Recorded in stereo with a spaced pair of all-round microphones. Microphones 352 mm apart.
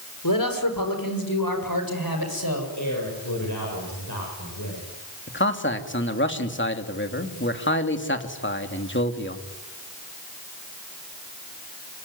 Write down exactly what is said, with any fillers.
Let us Republicans do our part to have it so. Eric voted out on the doctrine way. The Cossacks on the Russian side of the river were highly satisfied and jovial.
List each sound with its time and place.
0.2 s a man speaking: 65° left (ahead or behind), 5.5 m; by 2.7 s 75° left (ahead or behind), 7.5 m
2.8 s a man speaking: 55° left (ahead or behind), 7 m
5.3 s a man speaking: 30° left (ahead or behind), 3 m